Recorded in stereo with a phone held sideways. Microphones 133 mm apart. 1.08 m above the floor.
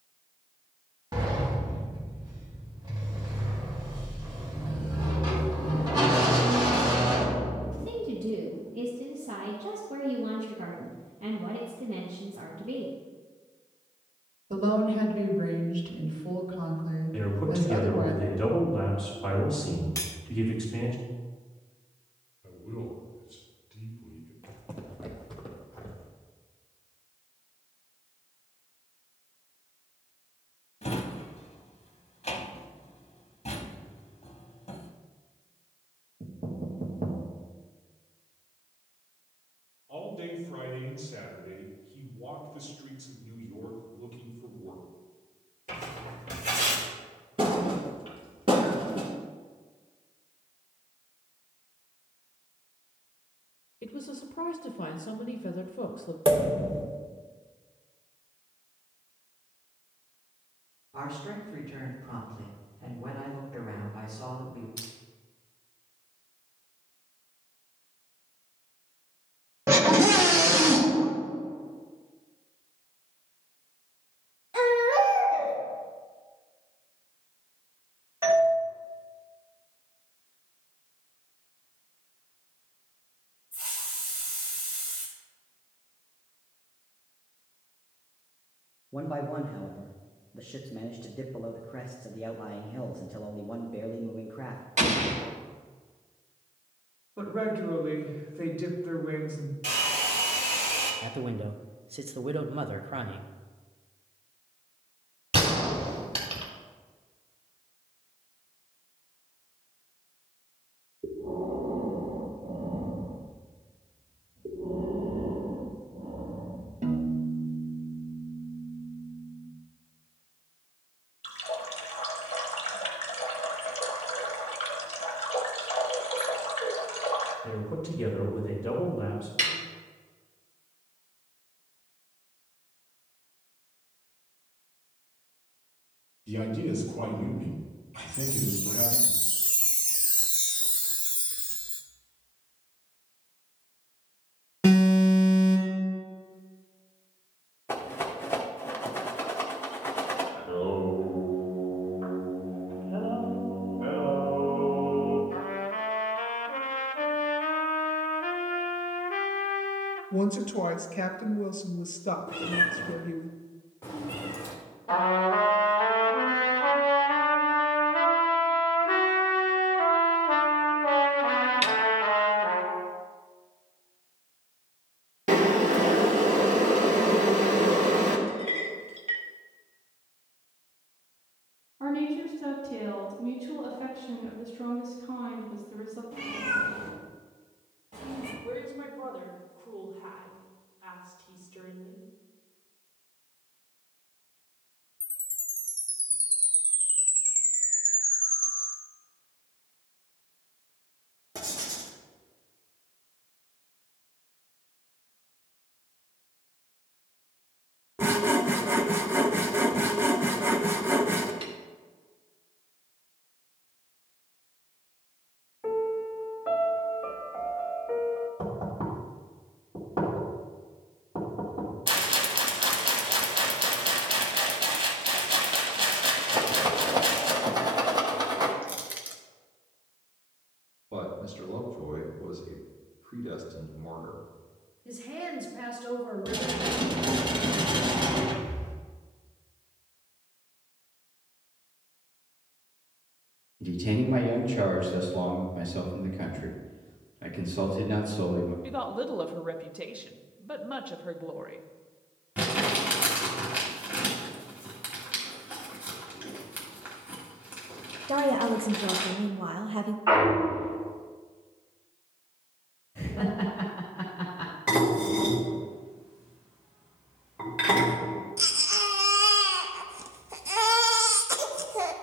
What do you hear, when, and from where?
1.1 s a sliding door: 30° right (ahead or behind), 2 m
7.7 s a woman speaking: 65° right (ahead or behind), 1.2 m
14.5 s a woman speaking: 70° right (ahead or behind), 2 m
17.1 s a man speaking: 5° left (ahead or behind), 2.0 m
19.9 s cutlery clinking: 25° left (ahead or behind), 0.7 m
22.4 s a man speaking: 15° right (ahead or behind), 3.5 m
24.4 s footsteps: 25° right (ahead or behind), 2 m; by 26.1 s 20° left (ahead or behind), 2.5 m
30.8 s a drawer: 50° left (ahead or behind), 0.7 m
36.2 s knocking: 75° right (ahead or behind), 1.1 m
39.9 s a man speaking: 55° right (ahead or behind), 2.5 m
45.7 s tearing paper: 85° right, 3 m
47.4 s a thud: 45° right (ahead or behind), 2.5 m
53.8 s a woman speaking: 80° left, 0.5 m
56.2 s a pop: 45° right (ahead or behind), 1.2 m
60.9 s a man speaking: 35° right (ahead or behind), 2.5 m
64.8 s crushing: 30° left (ahead or behind), 1.8 m
69.7 s a scream: 20° right (ahead or behind), 1.4 m
74.5 s a baby crying: 40° right (ahead or behind), 2 m
78.2 s a doorbell: 20° right (ahead or behind), 1.7 m
83.5 s a hiss: 10° right (ahead or behind), 2.5 m
88.9 s a man speaking: 10° left (ahead or behind), 0.9 m
94.8 s an explosion: 65° right (ahead or behind), 1.0 m
97.2 s a woman speaking: 15° right (ahead or behind), 2 m
99.6 s a hair dryer: 75° right (ahead or behind), 2 m
101.0 s a man speaking: 50° right (ahead or behind), 0.6 m
105.3 s a gunshot: 50° right (ahead or behind), 1.9 m
111.0 s breathing: 50° right (ahead or behind), 0.9 m
116.8 s a piano: 65° right (ahead or behind), 1.0 m
121.2 s a running tap: 55° left (ahead or behind), 1.0 m
127.4 s a man speaking: 25° left (ahead or behind), 1.8 m
129.4 s a snare drum: 70° right (ahead or behind), 2.5 m
136.3 s a man speaking: 70° right (ahead or behind), 3.5 m
138.1 s a chime: 10° left (ahead or behind), 0.8 m
144.6 s an alarm: 20° left (ahead or behind), 2.0 m
147.7 s a rattle: 15° left (ahead or behind), 0.8 m
150.3 s singing: 50° right (ahead or behind), 1.9 m
155.3 s a trumpet: 75° left (ahead or behind), 0.6 m
160.1 s a woman speaking: 75° left (ahead or behind), 0.6 m
162.3 s a cat meowing: 20° left (ahead or behind), 1.8 m
164.9 s a trumpet: 35° left (ahead or behind), 1.2 m
171.6 s a snare drum: 55° right (ahead or behind), 0.6 m
175.3 s boiling: 70° right (ahead or behind), 1.1 m
178.3 s a clink: 55° right (ahead or behind), 0.9 m
181.8 s a woman speaking: 60° right (ahead or behind), 2 m
186.1 s a cat meowing: 80° right, 3.5 m
188.4 s a woman speaking: 40° right (ahead or behind), 3 m
195.0 s a chime: 80° right, 1.3 m
201.3 s writing: 30° right (ahead or behind), 1.6 m
208.0 s sawing: 15° right (ahead or behind), 0.6 m
211.4 s a snare drum: 45° right (ahead or behind), 1.3 m
215.6 s a piano: 15° right (ahead or behind), 0.8 m
218.4 s knocking: 60° right (ahead or behind), 1.9 m
221.9 s a rattle: 40° right (ahead or behind), 1.4 m
226.3 s a rattle: 30° right (ahead or behind), 0.9 m
228.6 s crushing: 15° right (ahead or behind), 0.9 m
230.9 s a man speaking: 65° right (ahead or behind), 2 m
234.8 s a woman speaking: 10° right (ahead or behind), 1.8 m
236.2 s dishes clattering: 35° right (ahead or behind), 0.8 m
238.4 s breathing: 25° left (ahead or behind), 2.5 m
243.6 s a man speaking: 80° right, 1.8 m
248.6 s a woman speaking: 10° right (ahead or behind), 0.7 m
252.4 s crumpling: 15° right (ahead or behind), 1.9 m
258.1 s a woman speaking: 45° right (ahead or behind), 0.7 m
260.1 s a clunk: 30° right (ahead or behind), 2.5 m
262.9 s laughter: 15° left (ahead or behind), 3 m
264.7 s dishes clattering: 10° right (ahead or behind), 2.5 m
268.4 s a baby crying: 20° right (ahead or behind), 0.6 m